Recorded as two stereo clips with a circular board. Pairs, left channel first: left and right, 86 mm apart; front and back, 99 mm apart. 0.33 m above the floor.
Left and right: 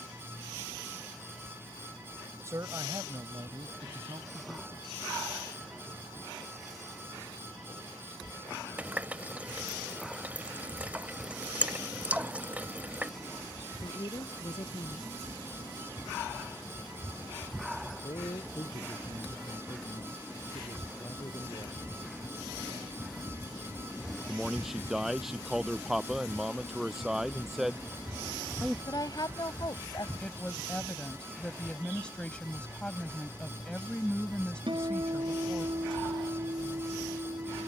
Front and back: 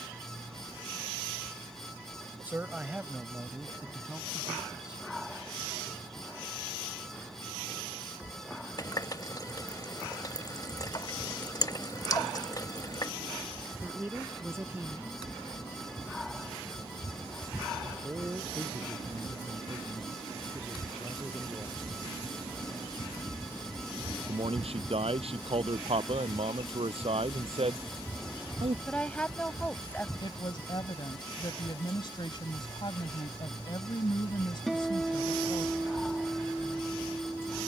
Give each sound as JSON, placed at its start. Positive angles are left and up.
{"t": 2.5, "sound": "a man speaking", "azimuth_deg": -120}
{"t": 8.8, "sound": "a running tap", "azimuth_deg": -25}
{"t": 13.8, "sound": "a woman speaking", "azimuth_deg": 115}
{"t": 17.9, "sound": "a man speaking", "azimuth_deg": 120}
{"t": 24.3, "sound": "a man speaking", "azimuth_deg": -175}
{"t": 28.9, "sound": "a woman speaking", "azimuth_deg": 75}
{"t": 30.2, "sound": "a woman speaking", "azimuth_deg": 15}
{"t": 34.7, "sound": "a guitar", "azimuth_deg": -90}